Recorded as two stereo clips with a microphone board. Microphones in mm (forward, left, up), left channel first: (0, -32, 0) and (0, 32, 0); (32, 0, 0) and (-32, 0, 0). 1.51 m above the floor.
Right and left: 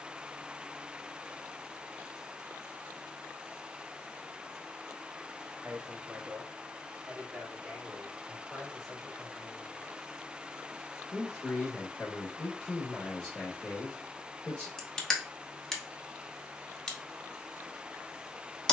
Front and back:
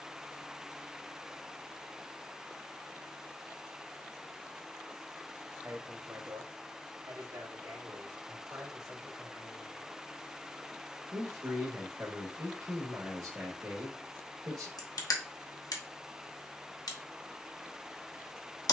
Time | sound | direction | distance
5.6 | a man speaking | 145° left | 0.8 m
11.1 | a man speaking | 160° right | 1.7 m
14.8 | crushing | 10° right | 0.8 m